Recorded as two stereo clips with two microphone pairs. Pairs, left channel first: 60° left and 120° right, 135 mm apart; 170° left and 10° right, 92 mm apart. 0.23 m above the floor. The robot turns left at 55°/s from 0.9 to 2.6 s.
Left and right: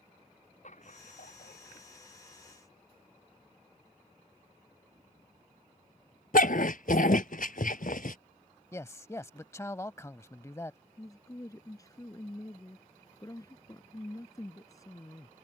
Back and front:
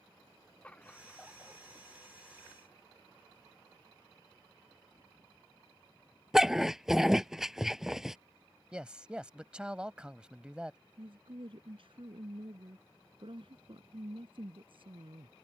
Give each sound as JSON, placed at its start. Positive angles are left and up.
{"t": 0.6, "sound": "laughter", "azimuth_deg": 95}
{"t": 6.3, "sound": "a dog barking", "azimuth_deg": 75}
{"t": 8.7, "sound": "a man speaking", "azimuth_deg": 50}
{"t": 11.0, "sound": "a woman speaking", "azimuth_deg": 0}